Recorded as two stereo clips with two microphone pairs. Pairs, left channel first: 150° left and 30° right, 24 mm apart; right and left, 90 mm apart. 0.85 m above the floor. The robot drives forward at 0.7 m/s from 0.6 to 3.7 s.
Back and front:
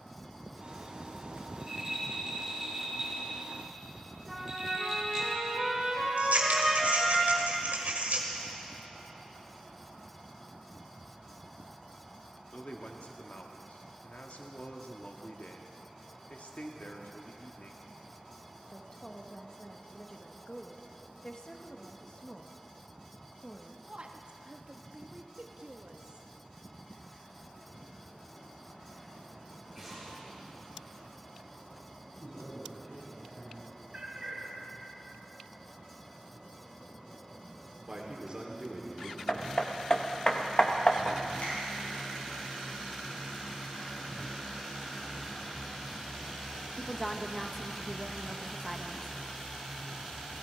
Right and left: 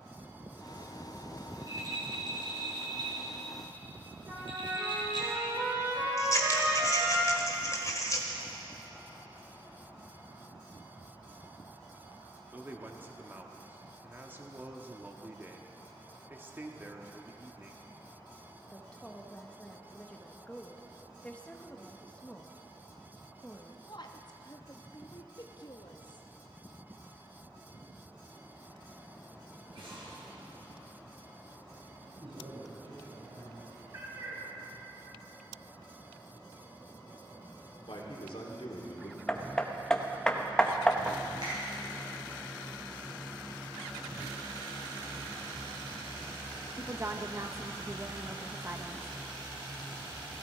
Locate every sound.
1.5 s a rattle: 40° left, 4 m; by 5.3 s 55° left, 3 m
4.3 s a trumpet: 30° left, 5 m
6.2 s scissors: 40° right, 1.6 m
12.5 s a man speaking: 155° left, 1.3 m
18.7 s a woman speaking: 165° right, 1.0 m
23.9 s a woman speaking: 60° right, 1.1 m
29.7 s an explosion: 65° left, 4 m
32.1 s a man speaking: 75° left, 5 m
33.9 s a cat meowing: 35° left, 3 m
37.9 s a man speaking: 75° right, 2.5 m
39.3 s hammering: 170° right, 0.8 m
41.4 s a finger snap: 120° left, 6.5 m
46.8 s a woman speaking: 60° left, 0.9 m